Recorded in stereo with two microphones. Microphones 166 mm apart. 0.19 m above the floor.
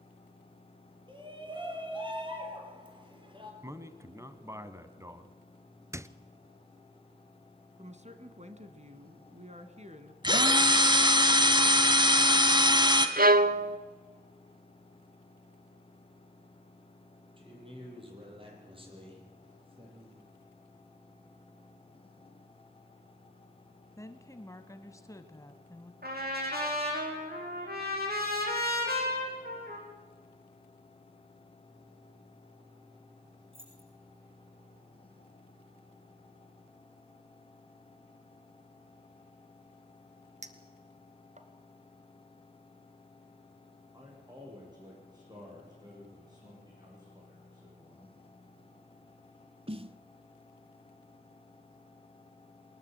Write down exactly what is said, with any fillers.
Money could not buy that dog. From a certain point of view, we are here in the... To use relentlessly. Then King Mark understood that and looked... Always like the stars better than the smoky house fire, said one.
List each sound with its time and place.
1.1 s a shout: 30° right (ahead or behind), 5.5 m
3.6 s a man speaking: 20° right (ahead or behind), 1.4 m
5.9 s a squeak: 15° right (ahead or behind), 0.6 m
7.8 s a woman speaking: 45° right (ahead or behind), 1.7 m
10.2 s a drill: 25° right (ahead or behind), 1.7 m
13.2 s a violin: 60° right (ahead or behind), 0.7 m
17.4 s a man speaking: 30° right (ahead or behind), 7 m
24.0 s a woman speaking: 20° left (ahead or behind), 1.0 m
26.0 s a trumpet: 70° right (ahead or behind), 5 m
33.5 s keys jangling: 35° right (ahead or behind), 7 m
40.4 s a clink: 45° right (ahead or behind), 1.6 m
43.9 s a man speaking: 25° right (ahead or behind), 9.5 m
49.7 s a snare drum: 35° right (ahead or behind), 0.5 m